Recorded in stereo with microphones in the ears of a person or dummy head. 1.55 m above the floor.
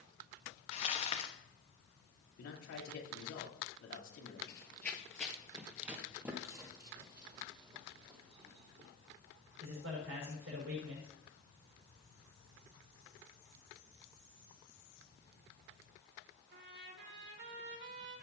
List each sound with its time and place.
0.7 s crumpling: 30° left (ahead or behind), 1.3 m
2.4 s a man speaking: 60° left (ahead or behind), 3.5 m
4.5 s running footsteps: 15° left (ahead or behind), 1.8 m; by 8.9 s 40° right (ahead or behind), 3.5 m
9.6 s a man speaking: 75° right (ahead or behind), 4.5 m
16.5 s a trumpet: 65° right (ahead or behind), 2 m